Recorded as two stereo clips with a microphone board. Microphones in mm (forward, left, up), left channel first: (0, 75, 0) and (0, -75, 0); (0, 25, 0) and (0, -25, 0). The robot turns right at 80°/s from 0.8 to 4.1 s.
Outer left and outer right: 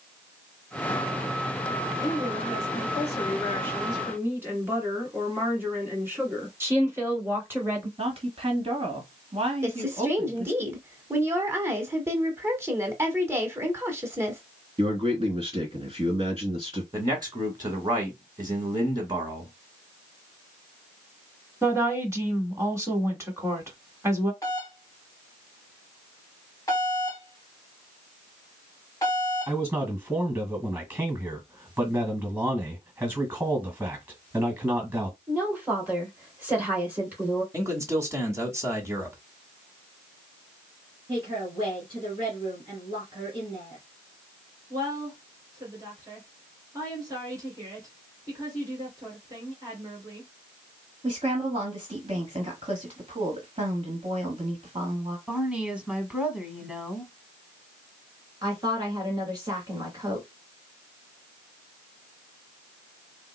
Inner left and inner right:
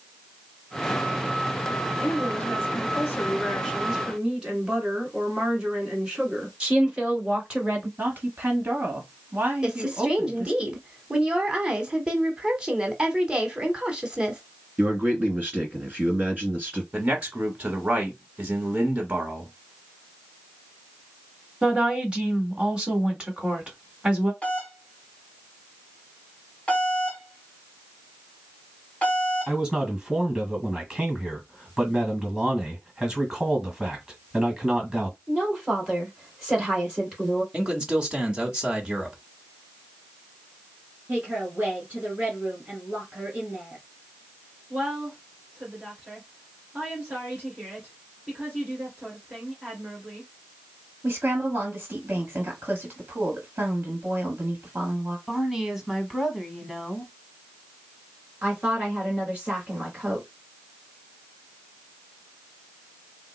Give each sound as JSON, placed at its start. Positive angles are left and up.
{"t": 2.0, "sound": "a woman speaking", "azimuth_deg": 30, "distance_m": 1.7}
{"t": 6.6, "sound": "a woman speaking", "side_deg": -15, "distance_m": 2.0}
{"t": 8.0, "sound": "a woman speaking", "side_deg": -40, "distance_m": 1.3}
{"t": 9.6, "sound": "a woman speaking", "side_deg": -15, "distance_m": 1.0}
{"t": 14.8, "sound": "a man speaking", "side_deg": -35, "distance_m": 2.5}
{"t": 16.9, "sound": "a man speaking", "side_deg": -25, "distance_m": 1.2}
{"t": 21.6, "sound": "a woman speaking", "side_deg": -20, "distance_m": 1.6}
{"t": 24.4, "sound": "a doorbell", "side_deg": 20, "distance_m": 1.5}
{"t": 29.5, "sound": "a man speaking", "side_deg": -15, "distance_m": 1.7}
{"t": 35.3, "sound": "a woman speaking", "side_deg": -10, "distance_m": 2.5}
{"t": 37.5, "sound": "a man speaking", "side_deg": -20, "distance_m": 1.2}
{"t": 41.1, "sound": "a woman speaking", "side_deg": -30, "distance_m": 1.8}
{"t": 44.7, "sound": "a woman speaking", "side_deg": -25, "distance_m": 2.0}
{"t": 51.0, "sound": "a woman speaking", "side_deg": -35, "distance_m": 1.2}
{"t": 55.3, "sound": "a woman speaking", "side_deg": -10, "distance_m": 1.1}
{"t": 58.4, "sound": "a woman speaking", "side_deg": -25, "distance_m": 1.6}